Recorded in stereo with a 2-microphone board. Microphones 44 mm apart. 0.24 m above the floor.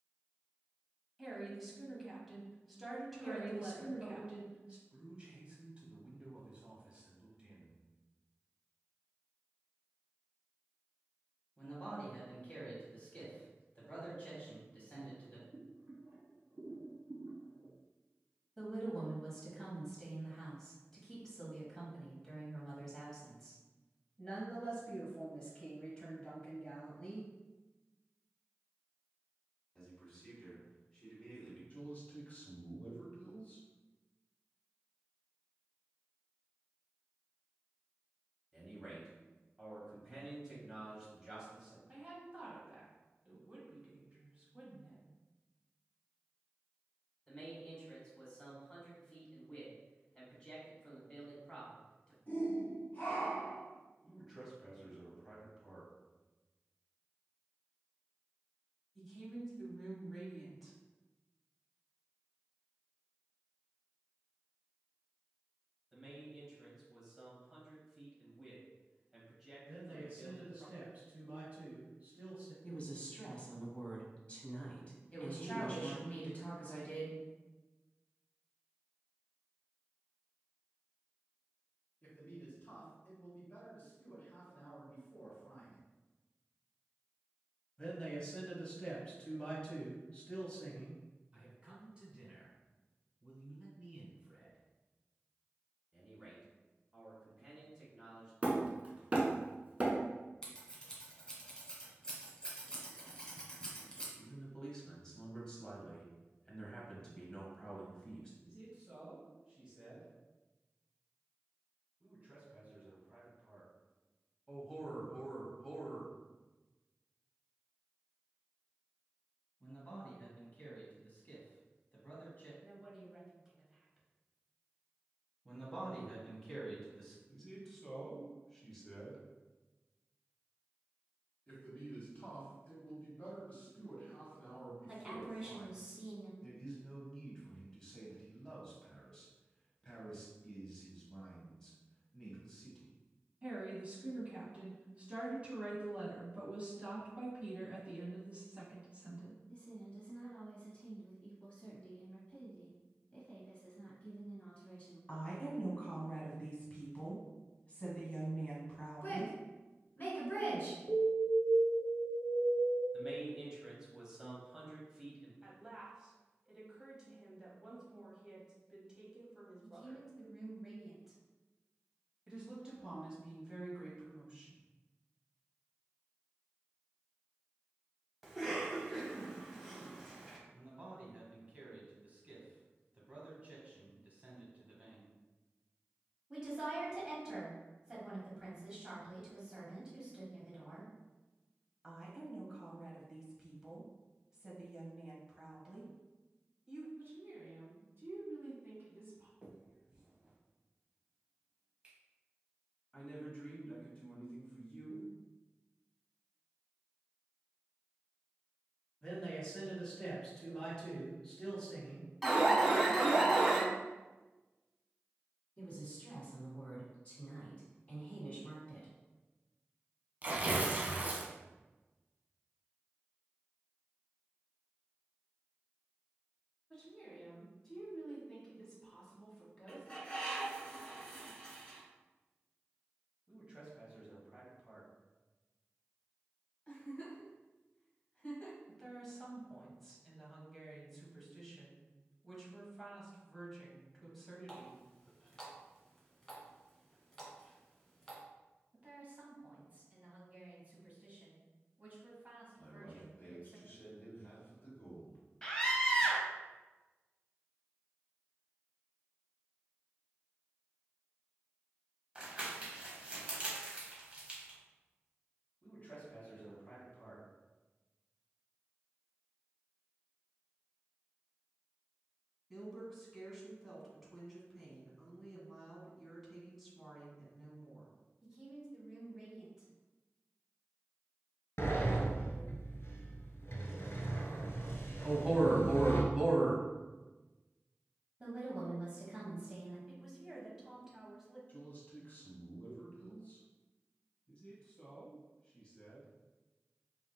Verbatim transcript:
Harry, the schooner captain, started to Harry, write the letter, schooner captain. Scrooge hastened to the window of his office and looked in. When the body had been carried to the skiff, the brother Chechny descended to the... The widow woman was to come and stay in the house, to keep Sylvia company during her mother's absence. None the less beautiful, Miss King, returned Duncan gallantly. As he perceived her, she'd immediately be... Shall us take some liver pills? At any rate, our companion acknowledged the justness of... I hadn't thought of that. It would be dangerous, wouldn't it? The main entrance was some hundred feet in width and projected from the building proper to... Ooh! Ha! You were trespassers at a private park. He came into the room radiant. The main entrance was some hundred feet in width and projected... Then they ascended the steps, two by two, still sitting... There was a stress on the word tonight. It was childish of me to talk as I did. If the meat is tough, it will be better to stew it half an hour before frying it. Then they ascended the steps, two by two, still singing. I have come to dinner. Will you let me in, Fred? At any rate, our companions acknowledged... Even the policeman slumbered slyly, and there happened to be no prowling thieves. Is it so? She said. We were trespassers at a private park. Oh, horror, horror, horror! When the body had been carried to the skiff, the brother Chet... Now what do you reckon can have happened? When the body had been carried to the skiff... Is it so? She said. If the meat is tough, it will be better to stew it half an hour before... Like apparition was seen... There is no need for him to say that he loves Paris. Paris is his mind's natal city. Harry, the schooner captain, started to write the letter, but was stopped by Peter at the end of the second sentence. The sinner does not always attend with equal certainty and rapidity. If Apis is not given an alteration... I am no comrade of these people, said the young man proudly. Quick! Make a bridge! The main entrance was some hundred feet in... At last, it occurred to him that once more he had been taken for his brother. He came into the room radiant. It is looked upon as being very great promotion. When the body had been carried to the skiff, the brother Chechny descended to the bank. We desire to enter, said one of the princes sharply to a servant who stood near the door. I am no comrade of these people, said the young man proudly. You, but Miriam, do you really think it is possible? I never dreamed I could do anything for you. Then they ascended the steps, two by two, still singing. There was a stress on the word tonight, and Hamish marked it. But Miriam, do you really think it is possible for ghosts? We were trespassers at a private park. There are some points in the Hungarian superstition which were fast verging to absurdity. But there are some points in the Hungarian superstition which were fast verging to absurdity. My mother begs to send him half of the gold. We were trespassers at a private park. Gilbert scarcely felt a twinge of pain, only a mild, irritating smarting and no more. He came into the room radiant. Oh, horror, horror, horror! The widow woman was to come and stay in the... It was here that Tom Towers lived. Shall us take some liver pills? Is it so? She said.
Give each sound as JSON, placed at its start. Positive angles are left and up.
{"t": 1.2, "sound": "a woman speaking", "side_deg": 0, "distance_m": 1.1}
{"t": 3.2, "sound": "a woman speaking", "side_deg": -25, "distance_m": 1.9}
{"t": 4.9, "sound": "a man speaking", "side_deg": -25, "distance_m": 1.0}
{"t": 11.6, "sound": "a man speaking", "side_deg": 30, "distance_m": 1.7}
{"t": 15.5, "sound": "boiling", "side_deg": -60, "distance_m": 1.3}
{"t": 18.6, "sound": "a woman speaking", "side_deg": 10, "distance_m": 1.4}
{"t": 24.2, "sound": "a woman speaking", "side_deg": 20, "distance_m": 1.0}
{"t": 29.8, "sound": "a man speaking", "side_deg": 20, "distance_m": 1.9}
{"t": 31.7, "sound": "a man speaking", "side_deg": 35, "distance_m": 1.3}
{"t": 38.5, "sound": "a man speaking", "side_deg": -10, "distance_m": 1.6}
{"t": 41.9, "sound": "a woman speaking", "side_deg": -30, "distance_m": 1.6}
{"t": 47.3, "sound": "a man speaking", "side_deg": 20, "distance_m": 2.0}
{"t": 52.3, "sound": "a shout", "side_deg": 40, "distance_m": 1.7}
{"t": 54.0, "sound": "a man speaking", "side_deg": -5, "distance_m": 1.1}
{"t": 59.0, "sound": "a woman speaking", "side_deg": 0, "distance_m": 1.7}
{"t": 65.9, "sound": "a man speaking", "side_deg": -10, "distance_m": 1.3}
{"t": 69.7, "sound": "a man speaking", "side_deg": -30, "distance_m": 1.6}
{"t": 72.6, "sound": "a woman speaking", "side_deg": 30, "distance_m": 1.1}
{"t": 75.1, "sound": "a woman speaking", "side_deg": 30, "distance_m": 1.3}
{"t": 82.0, "sound": "a man speaking", "side_deg": 35, "distance_m": 1.7}
{"t": 87.8, "sound": "a man speaking", "side_deg": 20, "distance_m": 1.0}
{"t": 91.3, "sound": "a man speaking", "side_deg": -20, "distance_m": 1.3}
{"t": 95.9, "sound": "a man speaking", "side_deg": -20, "distance_m": 2.0}
{"t": 98.4, "sound": "hammering", "side_deg": -30, "distance_m": 0.9}
{"t": 100.4, "sound": "scissors", "side_deg": 15, "distance_m": 1.4}
{"t": 104.2, "sound": "a man speaking", "side_deg": 15, "distance_m": 1.0}
{"t": 108.4, "sound": "a man speaking", "side_deg": -20, "distance_m": 1.3}
{"t": 112.0, "sound": "a man speaking", "side_deg": -35, "distance_m": 1.3}
{"t": 114.5, "sound": "a man speaking", "side_deg": 0, "distance_m": 1.3}
{"t": 119.6, "sound": "a man speaking", "side_deg": 40, "distance_m": 1.4}
{"t": 122.6, "sound": "a woman speaking", "side_deg": -10, "distance_m": 1.0}
{"t": 125.5, "sound": "a man speaking", "side_deg": 15, "distance_m": 1.3}
{"t": 127.3, "sound": "a man speaking", "side_deg": 5, "distance_m": 1.0}
{"t": 131.5, "sound": "a man speaking", "side_deg": 30, "distance_m": 1.8}
{"t": 134.9, "sound": "a woman speaking", "side_deg": -15, "distance_m": 1.7}
{"t": 136.4, "sound": "a man speaking", "side_deg": 15, "distance_m": 1.2}
{"t": 143.4, "sound": "a woman speaking", "side_deg": -30, "distance_m": 1.9}
{"t": 149.5, "sound": "a woman speaking", "side_deg": 25, "distance_m": 1.4}
{"t": 155.1, "sound": "a woman speaking", "side_deg": 30, "distance_m": 1.6}
{"t": 159.0, "sound": "a woman speaking", "side_deg": 50, "distance_m": 1.9}
{"t": 160.9, "sound": "an alarm", "side_deg": -55, "distance_m": 1.4}
{"t": 162.9, "sound": "a man speaking", "side_deg": -15, "distance_m": 1.0}
{"t": 165.4, "sound": "a woman speaking", "side_deg": -15, "distance_m": 1.2}
{"t": 169.6, "sound": "a woman speaking", "side_deg": -5, "distance_m": 0.9}
{"t": 172.3, "sound": "a woman speaking", "side_deg": -20, "distance_m": 1.4}
{"t": 178.2, "sound": "a cough", "side_deg": -5, "distance_m": 1.2}
{"t": 180.5, "sound": "a man speaking", "side_deg": -35, "distance_m": 1.4}
{"t": 186.3, "sound": "a woman speaking", "side_deg": -20, "distance_m": 1.5}
{"t": 191.8, "sound": "a woman speaking", "side_deg": -15, "distance_m": 1.1}
{"t": 197.0, "sound": "a woman speaking", "side_deg": -55, "distance_m": 1.7}
{"t": 199.4, "sound": "a finger snap", "side_deg": -25, "distance_m": 1.2}
{"t": 202.9, "sound": "a woman speaking", "side_deg": 20, "distance_m": 1.3}
{"t": 209.0, "sound": "a man speaking", "side_deg": 15, "distance_m": 1.7}
{"t": 212.2, "sound": "an alarm", "side_deg": 0, "distance_m": 1.1}
{"t": 215.6, "sound": "a woman speaking", "side_deg": 30, "distance_m": 1.9}
{"t": 220.2, "sound": "tearing paper", "side_deg": -40, "distance_m": 0.6}
{"t": 226.7, "sound": "a woman speaking", "side_deg": 10, "distance_m": 1.6}
{"t": 229.7, "sound": "a bird", "side_deg": 25, "distance_m": 1.9}
{"t": 233.3, "sound": "a man speaking", "side_deg": -25, "distance_m": 1.2}
{"t": 236.7, "sound": "a giggle", "side_deg": 30, "distance_m": 1.1}
{"t": 238.7, "sound": "a woman speaking", "side_deg": 0, "distance_m": 1.1}
{"t": 244.5, "sound": "a running tap", "side_deg": 10, "distance_m": 1.4}
{"t": 248.7, "sound": "a woman speaking", "side_deg": -35, "distance_m": 1.7}
{"t": 252.6, "sound": "a man speaking", "side_deg": 55, "distance_m": 1.9}
{"t": 255.4, "sound": "a scream", "side_deg": 15, "distance_m": 1.1}
{"t": 262.1, "sound": "crumpling", "side_deg": -25, "distance_m": 1.2}
{"t": 265.6, "sound": "a man speaking", "side_deg": 35, "distance_m": 1.8}
{"t": 272.5, "sound": "a woman speaking", "side_deg": -5, "distance_m": 2.0}
{"t": 278.2, "sound": "a woman speaking", "side_deg": -15, "distance_m": 1.8}
{"t": 281.6, "sound": "a sliding door", "side_deg": 70, "distance_m": 0.6}
{"t": 285.0, "sound": "a man speaking", "side_deg": -20, "distance_m": 1.2}
{"t": 288.2, "sound": "a woman speaking", "side_deg": -25, "distance_m": 1.0}
{"t": 289.9, "sound": "a woman speaking", "side_deg": -10, "distance_m": 1.1}
{"t": 291.5, "sound": "a man speaking", "side_deg": 40, "distance_m": 1.3}
{"t": 294.3, "sound": "a man speaking", "side_deg": 20, "distance_m": 1.2}